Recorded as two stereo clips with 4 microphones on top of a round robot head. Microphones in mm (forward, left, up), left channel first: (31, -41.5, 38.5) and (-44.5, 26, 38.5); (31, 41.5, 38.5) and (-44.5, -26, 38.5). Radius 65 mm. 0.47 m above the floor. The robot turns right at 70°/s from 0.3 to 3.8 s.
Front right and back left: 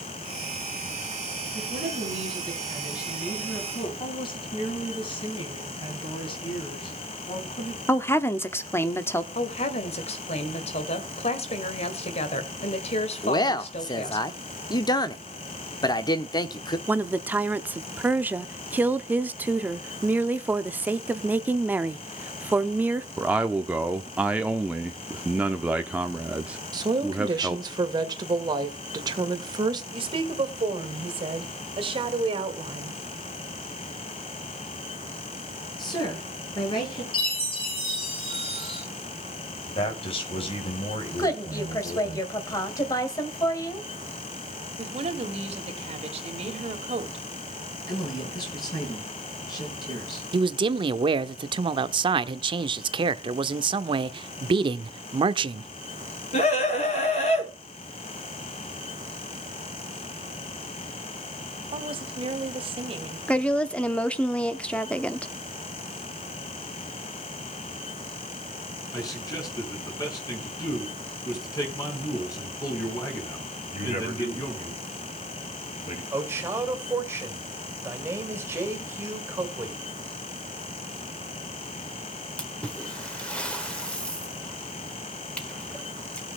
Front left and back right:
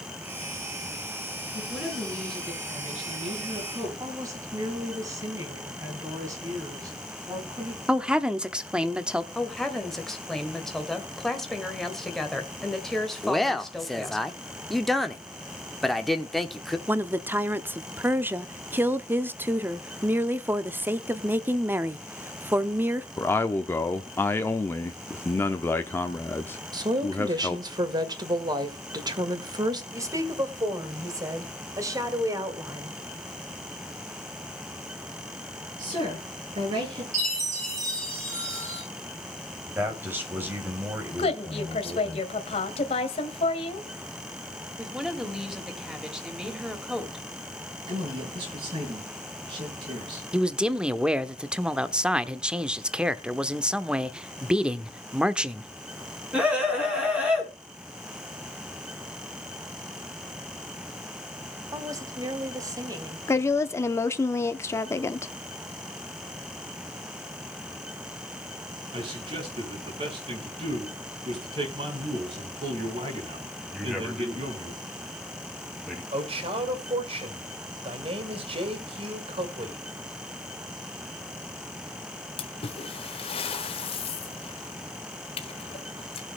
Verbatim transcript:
With whatever music attended, she made her a hope. Almost merely the singing in Pandora's ears. Oh heavens, exclaimed Matilda. Oh heavens, exclaimed Matilda, clasping her hands together, and the tears falling well, still says fast. I, you done it. But I didn't think you could. One of the tyrants of Persia killed his tutor merely for the sake of making merry. For mere... For I will go, I only, with none of thy comrades. Soil conditions for vegetable life determined first... You speak of a form, he said, a shadowy outline. Sir, my right hip... Baptist was even more... Couldn't you persuade your papa to buy some for you? With one of the leaves of the cabbage, they made her a coat. Emily, at this recital, shed tears. He was dimly aware that the tumult outside had changed its character, was in some way beating, marching. Or was it merely the singing? Credulous and emotionally extravagant. I suggested that the best thing to do was to take my mules and pull your wagon out, you and then get your mule. O child of fortune, thy name is J Q Copley.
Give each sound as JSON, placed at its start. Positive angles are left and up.
{"t": 1.5, "sound": "a woman speaking", "azimuth_deg": 115, "distance_m": 7.5}
{"t": 4.0, "sound": "a woman speaking", "azimuth_deg": -80, "distance_m": 4.0}
{"t": 7.9, "sound": "a woman speaking", "azimuth_deg": -70, "distance_m": 0.9}
{"t": 9.3, "sound": "a woman speaking", "azimuth_deg": -45, "distance_m": 1.8}
{"t": 13.2, "sound": "a man speaking", "azimuth_deg": -45, "distance_m": 1.1}
{"t": 16.9, "sound": "a woman speaking", "azimuth_deg": -175, "distance_m": 0.7}
{"t": 23.2, "sound": "a man speaking", "azimuth_deg": 80, "distance_m": 0.9}
{"t": 26.7, "sound": "a woman speaking", "azimuth_deg": 180, "distance_m": 2.0}
{"t": 29.9, "sound": "a woman speaking", "azimuth_deg": 165, "distance_m": 2.5}
{"t": 35.8, "sound": "a woman speaking", "azimuth_deg": -90, "distance_m": 6.5}
{"t": 37.1, "sound": "a chime", "azimuth_deg": -75, "distance_m": 9.0}
{"t": 39.7, "sound": "a man speaking", "azimuth_deg": -70, "distance_m": 3.5}
{"t": 41.2, "sound": "a woman speaking", "azimuth_deg": 15, "distance_m": 2.0}
{"t": 44.8, "sound": "a woman speaking", "azimuth_deg": 140, "distance_m": 2.5}
{"t": 47.9, "sound": "a man speaking", "azimuth_deg": -95, "distance_m": 6.0}
{"t": 50.3, "sound": "a man speaking", "azimuth_deg": 145, "distance_m": 1.0}
{"t": 56.3, "sound": "a scream", "azimuth_deg": -60, "distance_m": 5.5}
{"t": 61.7, "sound": "a woman speaking", "azimuth_deg": 170, "distance_m": 2.5}
{"t": 63.3, "sound": "a woman speaking", "azimuth_deg": 25, "distance_m": 0.8}
{"t": 68.9, "sound": "a man speaking", "azimuth_deg": -95, "distance_m": 5.0}
{"t": 73.7, "sound": "a man speaking", "azimuth_deg": -55, "distance_m": 3.5}
{"t": 76.1, "sound": "a man speaking", "azimuth_deg": -160, "distance_m": 2.5}
{"t": 82.4, "sound": "a splash", "azimuth_deg": 35, "distance_m": 1.7}